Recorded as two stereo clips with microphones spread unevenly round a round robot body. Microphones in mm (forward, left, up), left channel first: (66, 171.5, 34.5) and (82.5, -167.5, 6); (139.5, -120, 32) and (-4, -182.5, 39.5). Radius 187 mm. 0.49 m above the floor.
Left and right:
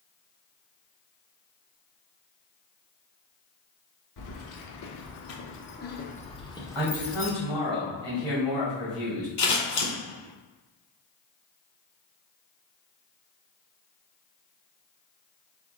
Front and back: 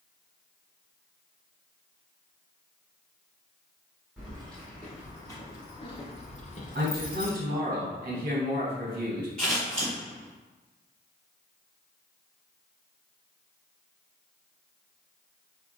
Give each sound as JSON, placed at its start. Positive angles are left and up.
{"t": 4.2, "sound": "keys jangling", "azimuth_deg": 115, "distance_m": 1.1}
{"t": 6.8, "sound": "a man speaking", "azimuth_deg": 175, "distance_m": 2.0}
{"t": 9.4, "sound": "scissors", "azimuth_deg": 110, "distance_m": 1.8}